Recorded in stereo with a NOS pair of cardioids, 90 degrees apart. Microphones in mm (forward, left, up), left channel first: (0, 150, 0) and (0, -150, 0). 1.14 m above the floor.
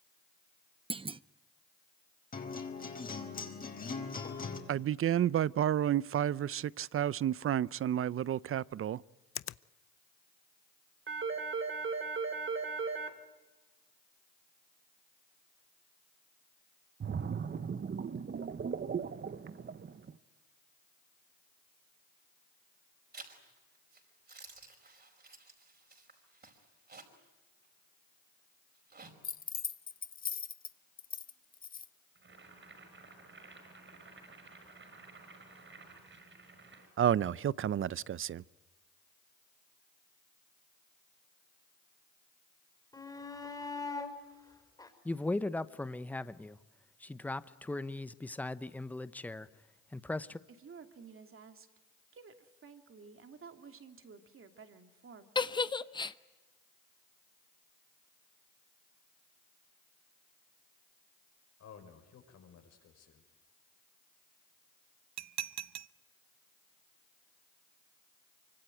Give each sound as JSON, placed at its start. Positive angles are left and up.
{"t": 0.9, "sound": "a clunk", "azimuth_deg": -20, "distance_m": 0.5}
{"t": 2.3, "sound": "a guitar", "azimuth_deg": 30, "distance_m": 4.5}
{"t": 4.7, "sound": "a man speaking", "azimuth_deg": -50, "distance_m": 0.5}
{"t": 9.3, "sound": "a finger snap", "azimuth_deg": 50, "distance_m": 0.6}
{"t": 11.1, "sound": "a phone ringing", "azimuth_deg": -45, "distance_m": 3.0}
{"t": 17.0, "sound": "a splash", "azimuth_deg": -40, "distance_m": 1.0}
{"t": 23.1, "sound": "a zipper", "azimuth_deg": -35, "distance_m": 5.0}
{"t": 29.2, "sound": "keys jangling", "azimuth_deg": 30, "distance_m": 0.9}
{"t": 32.1, "sound": "boiling", "azimuth_deg": -40, "distance_m": 6.0}
{"t": 37.0, "sound": "a man speaking", "azimuth_deg": -45, "distance_m": 0.5}
{"t": 42.9, "sound": "a shout", "azimuth_deg": 15, "distance_m": 5.0}
{"t": 45.0, "sound": "a man speaking", "azimuth_deg": 5, "distance_m": 0.9}
{"t": 50.5, "sound": "a woman speaking", "azimuth_deg": -45, "distance_m": 2.5}
{"t": 55.4, "sound": "a giggle", "azimuth_deg": 15, "distance_m": 0.8}
{"t": 61.6, "sound": "a man speaking", "azimuth_deg": 65, "distance_m": 5.5}
{"t": 65.2, "sound": "dishes clattering", "azimuth_deg": -70, "distance_m": 0.7}